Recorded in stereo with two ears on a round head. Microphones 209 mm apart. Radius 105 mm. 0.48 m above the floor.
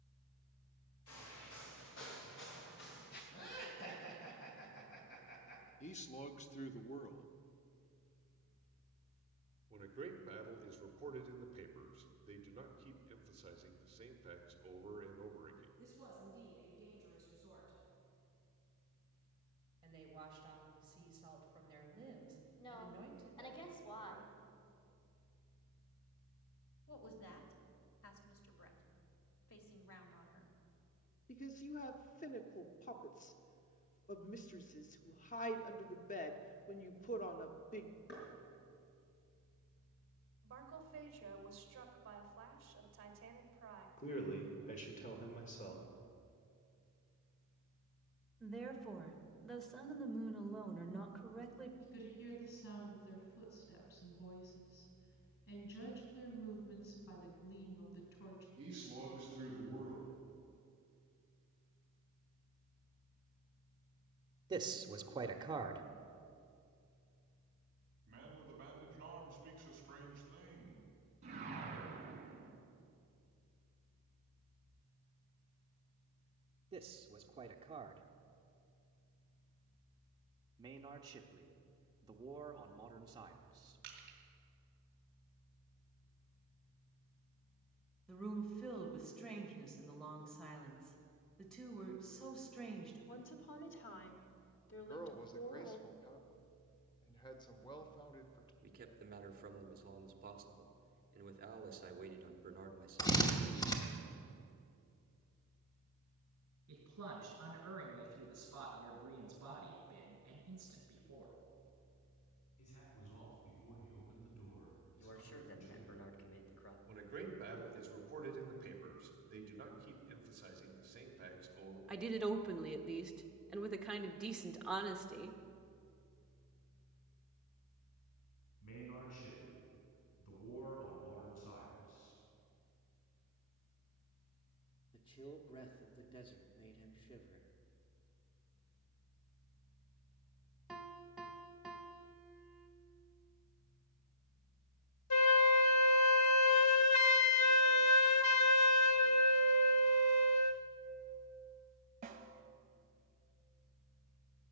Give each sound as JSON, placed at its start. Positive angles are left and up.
{"t": 1.1, "sound": "footsteps", "side_deg": 65, "distance_m": 3.5}
{"t": 3.3, "sound": "laughter", "side_deg": 45, "distance_m": 3.5}
{"t": 5.8, "sound": "a man speaking", "side_deg": 30, "distance_m": 0.7}
{"t": 9.7, "sound": "a man speaking", "side_deg": -25, "distance_m": 1.3}
{"t": 15.8, "sound": "a woman speaking", "side_deg": -15, "distance_m": 4.5}
{"t": 19.8, "sound": "a woman speaking", "side_deg": -20, "distance_m": 3.0}
{"t": 22.6, "sound": "a woman speaking", "side_deg": 20, "distance_m": 1.4}
{"t": 26.9, "sound": "a woman speaking", "side_deg": 65, "distance_m": 1.9}
{"t": 31.3, "sound": "a woman speaking", "side_deg": 35, "distance_m": 0.9}
{"t": 38.1, "sound": "knocking", "side_deg": 45, "distance_m": 4.5}
{"t": 40.4, "sound": "a woman speaking", "side_deg": -60, "distance_m": 2.0}
{"t": 44.0, "sound": "a man speaking", "side_deg": 30, "distance_m": 1.3}
{"t": 48.4, "sound": "a woman speaking", "side_deg": 0, "distance_m": 1.4}
{"t": 51.8, "sound": "a woman speaking", "side_deg": 60, "distance_m": 4.0}
{"t": 58.6, "sound": "a man speaking", "side_deg": -25, "distance_m": 3.5}
{"t": 64.5, "sound": "a man speaking", "side_deg": -20, "distance_m": 0.8}
{"t": 68.1, "sound": "a man speaking", "side_deg": -40, "distance_m": 3.5}
{"t": 71.2, "sound": "a whoosh", "side_deg": -30, "distance_m": 2.5}
{"t": 76.7, "sound": "a man speaking", "side_deg": -25, "distance_m": 0.8}
{"t": 80.6, "sound": "a man speaking", "side_deg": -20, "distance_m": 0.8}
{"t": 83.8, "sound": "crushing", "side_deg": -45, "distance_m": 2.5}
{"t": 88.1, "sound": "a woman speaking", "side_deg": 5, "distance_m": 1.9}
{"t": 93.1, "sound": "a woman speaking", "side_deg": 55, "distance_m": 1.3}
{"t": 94.8, "sound": "a man speaking", "side_deg": 20, "distance_m": 1.0}
{"t": 98.6, "sound": "a man speaking", "side_deg": -40, "distance_m": 1.4}
{"t": 103.0, "sound": "a drill", "side_deg": 15, "distance_m": 0.9}
{"t": 106.7, "sound": "a man speaking", "side_deg": -70, "distance_m": 4.5}
{"t": 112.6, "sound": "a man speaking", "side_deg": 75, "distance_m": 6.0}
{"t": 115.0, "sound": "a man speaking", "side_deg": 65, "distance_m": 1.8}
{"t": 116.9, "sound": "a man speaking", "side_deg": -40, "distance_m": 2.5}
{"t": 121.9, "sound": "a woman speaking", "side_deg": -5, "distance_m": 0.9}
{"t": 128.6, "sound": "a man speaking", "side_deg": 75, "distance_m": 3.5}
{"t": 134.9, "sound": "a man speaking", "side_deg": 20, "distance_m": 1.1}
{"t": 140.7, "sound": "a piano", "side_deg": 0, "distance_m": 0.7}
{"t": 145.1, "sound": "a flute", "side_deg": 70, "distance_m": 0.8}
{"t": 152.0, "sound": "a snare drum", "side_deg": -35, "distance_m": 1.1}